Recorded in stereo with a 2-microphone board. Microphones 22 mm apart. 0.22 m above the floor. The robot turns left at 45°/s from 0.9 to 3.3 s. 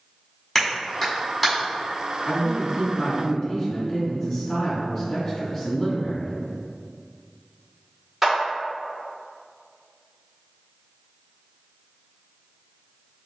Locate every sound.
0.6 s a clap: 5° left (ahead or behind), 1.6 m; by 1.5 s 15° right (ahead or behind), 1.6 m
2.2 s a man speaking: 15° right (ahead or behind), 1.3 m; by 6.4 s 10° left (ahead or behind), 1.3 m
8.2 s a clap: 15° right (ahead or behind), 1.3 m